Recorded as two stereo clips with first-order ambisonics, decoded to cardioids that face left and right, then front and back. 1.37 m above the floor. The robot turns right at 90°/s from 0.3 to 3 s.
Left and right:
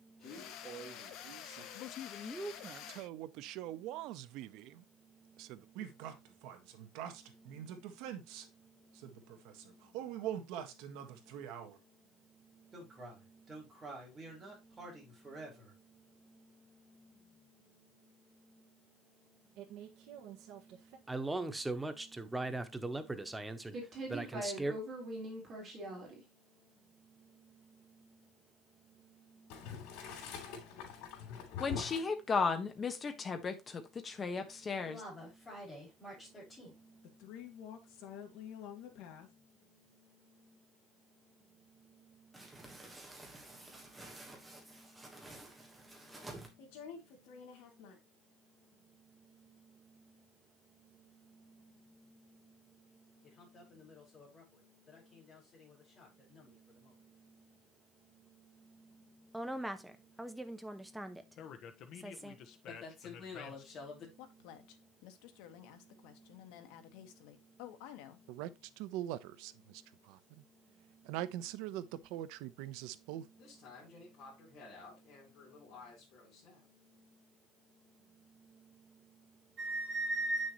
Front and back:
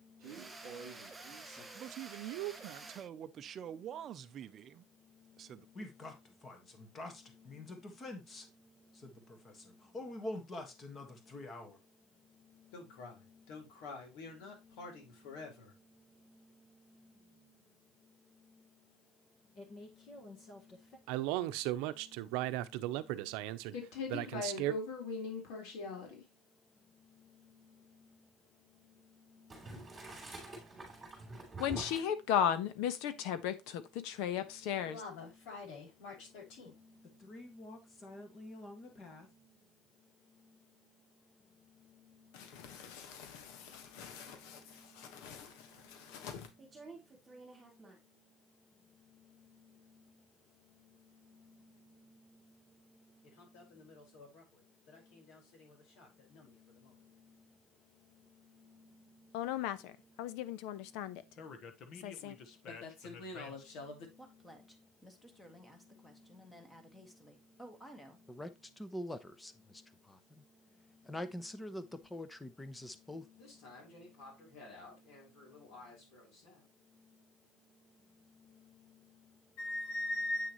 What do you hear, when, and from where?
0.2 s a man speaking: 155° left, 3 m; by 1.6 s 85° right, 3 m
1.8 s a man speaking: 125° left, 0.6 m; by 5.7 s 125° right, 0.6 m
5.8 s a man speaking: 70° right, 1.7 m
12.7 s a man speaking: 15° right, 4.5 m
19.6 s a woman speaking: 55° right, 1.7 m
21.1 s a man speaking: 175° right, 0.7 m
23.7 s a woman speaking: 25° right, 4 m
29.5 s boiling: 100° left, 3 m
31.6 s a woman speaking: 20° left, 1.2 m
34.8 s a woman speaking: 10° left, 7 m
37.0 s a woman speaking: 65° left, 2 m
42.3 s crumpling: 5° right, 1.5 m
46.6 s a woman speaking: 105° left, 2.5 m
53.2 s a man speaking: 20° left, 5 m
59.3 s a woman speaking: 5° right, 0.8 m
61.4 s a man speaking: 45° left, 1.2 m
62.7 s a man speaking: 30° left, 3 m
64.2 s a woman speaking: 85° left, 1.5 m
68.3 s a man speaking: 85° right, 0.7 m
73.4 s a man speaking: 40° left, 4 m
79.6 s a flute: 15° right, 6 m